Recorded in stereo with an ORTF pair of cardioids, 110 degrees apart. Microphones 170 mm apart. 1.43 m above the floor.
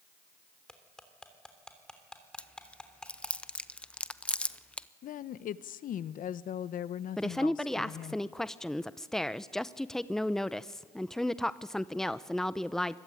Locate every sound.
0.7 s cutlery clinking: 5° left, 3 m
2.4 s chewing: 5° left, 0.8 m
5.0 s a woman speaking: 55° left, 1.0 m
7.2 s a woman speaking: 5° left, 0.7 m